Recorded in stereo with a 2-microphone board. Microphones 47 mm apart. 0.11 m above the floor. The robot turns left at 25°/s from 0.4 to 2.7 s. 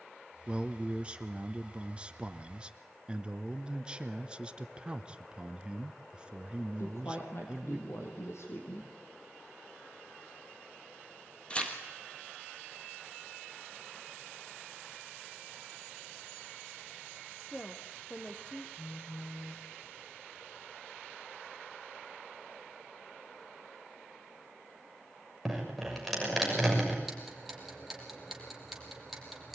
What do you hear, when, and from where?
0.5 s a man speaking: 20° right (ahead or behind), 1.1 m
6.8 s a woman speaking: 60° left (ahead or behind), 4.5 m
11.5 s tearing paper: 25° left (ahead or behind), 2.5 m
17.4 s a woman speaking: 20° left (ahead or behind), 2.5 m
18.8 s a phone buzzing: 60° left (ahead or behind), 3.5 m
25.4 s dripping: centre (ahead or behind), 6.5 m
27.1 s ticking: 5° right (ahead or behind), 4 m